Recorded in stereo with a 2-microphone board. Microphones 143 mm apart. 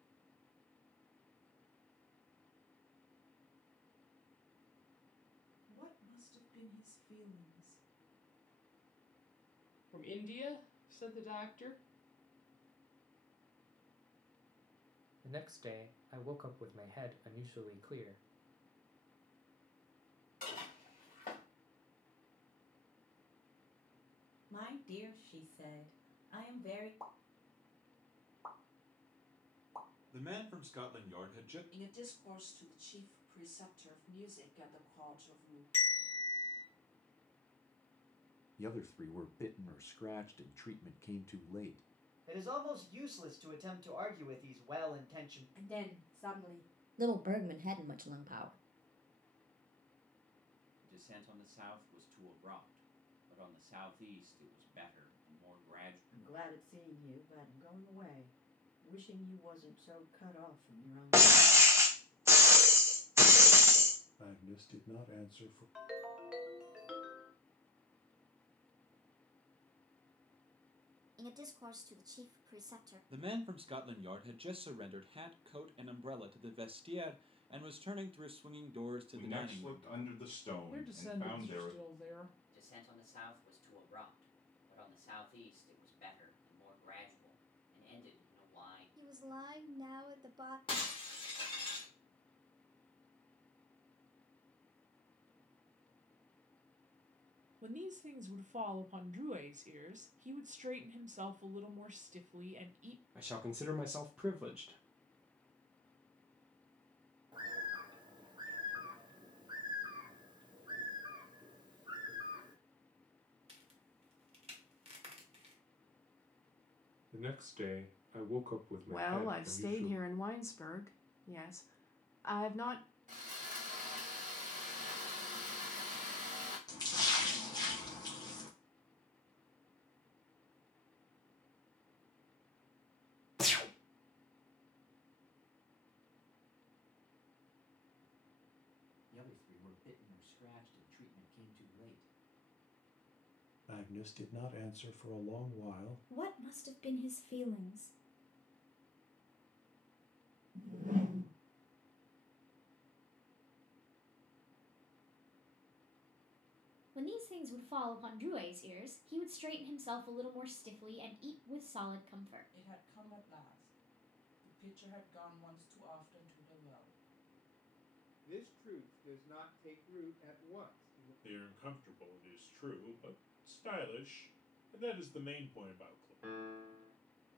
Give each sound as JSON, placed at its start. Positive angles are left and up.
{"t": 5.7, "sound": "a woman speaking", "side_deg": 45, "distance_m": 1.5}
{"t": 9.9, "sound": "a woman speaking", "side_deg": 65, "distance_m": 0.8}
{"t": 15.2, "sound": "a man speaking", "side_deg": -30, "distance_m": 0.7}
{"t": 20.4, "sound": "dishes clattering", "side_deg": 70, "distance_m": 2.5}
{"t": 24.5, "sound": "a woman speaking", "side_deg": 70, "distance_m": 1.3}
{"t": 27.0, "sound": "a pop", "side_deg": 0, "distance_m": 1.3}
{"t": 30.1, "sound": "a man speaking", "side_deg": -15, "distance_m": 1.0}
{"t": 31.7, "sound": "a woman speaking", "side_deg": 85, "distance_m": 2.0}
{"t": 35.7, "sound": "a bell", "side_deg": 45, "distance_m": 1.6}
{"t": 38.6, "sound": "a man speaking", "side_deg": 20, "distance_m": 0.5}
{"t": 42.3, "sound": "a man speaking", "side_deg": -30, "distance_m": 1.2}
{"t": 45.5, "sound": "a woman speaking", "side_deg": 5, "distance_m": 0.8}
{"t": 47.0, "sound": "a woman speaking", "side_deg": -75, "distance_m": 0.5}
{"t": 50.8, "sound": "a man speaking", "side_deg": -70, "distance_m": 1.0}
{"t": 56.1, "sound": "a woman speaking", "side_deg": 65, "distance_m": 1.6}
{"t": 61.1, "sound": "breaking glass", "side_deg": -20, "distance_m": 0.7}
{"t": 64.2, "sound": "a man speaking", "side_deg": 35, "distance_m": 0.6}
{"t": 65.8, "sound": "a ringtone", "side_deg": -5, "distance_m": 0.7}
{"t": 71.2, "sound": "a woman speaking", "side_deg": -25, "distance_m": 0.6}
{"t": 73.1, "sound": "a man speaking", "side_deg": -40, "distance_m": 0.5}
{"t": 79.1, "sound": "a man speaking", "side_deg": 35, "distance_m": 1.3}
{"t": 80.7, "sound": "a woman speaking", "side_deg": 5, "distance_m": 0.6}
{"t": 82.5, "sound": "a man speaking", "side_deg": 90, "distance_m": 1.9}
{"t": 89.0, "sound": "a woman speaking", "side_deg": -30, "distance_m": 0.5}
{"t": 90.7, "sound": "breaking glass", "side_deg": 35, "distance_m": 1.3}
{"t": 97.6, "sound": "a woman speaking", "side_deg": -60, "distance_m": 0.5}
{"t": 103.2, "sound": "a man speaking", "side_deg": -10, "distance_m": 0.6}
{"t": 107.3, "sound": "a bird", "side_deg": -30, "distance_m": 0.6}
{"t": 113.5, "sound": "a crack", "side_deg": -45, "distance_m": 1.0}
{"t": 117.1, "sound": "a man speaking", "side_deg": -60, "distance_m": 1.4}
{"t": 118.9, "sound": "a woman speaking", "side_deg": 20, "distance_m": 0.7}
{"t": 123.1, "sound": "sawing", "side_deg": -65, "distance_m": 1.1}
{"t": 126.7, "sound": "a splash", "side_deg": 25, "distance_m": 0.9}
{"t": 133.4, "sound": "a gunshot", "side_deg": 0, "distance_m": 0.7}
{"t": 139.1, "sound": "a man speaking", "side_deg": 80, "distance_m": 2.0}
{"t": 143.7, "sound": "a man speaking", "side_deg": 50, "distance_m": 0.5}
{"t": 146.1, "sound": "a woman speaking", "side_deg": 50, "distance_m": 0.8}
{"t": 150.6, "sound": "a whoosh", "side_deg": -65, "distance_m": 0.5}
{"t": 156.9, "sound": "a woman speaking", "side_deg": -40, "distance_m": 0.9}
{"t": 162.5, "sound": "a woman speaking", "side_deg": 35, "distance_m": 1.9}
{"t": 168.2, "sound": "a man speaking", "side_deg": 65, "distance_m": 1.7}
{"t": 171.2, "sound": "a man speaking", "side_deg": 60, "distance_m": 1.3}
{"t": 176.2, "sound": "a piano", "side_deg": -15, "distance_m": 0.9}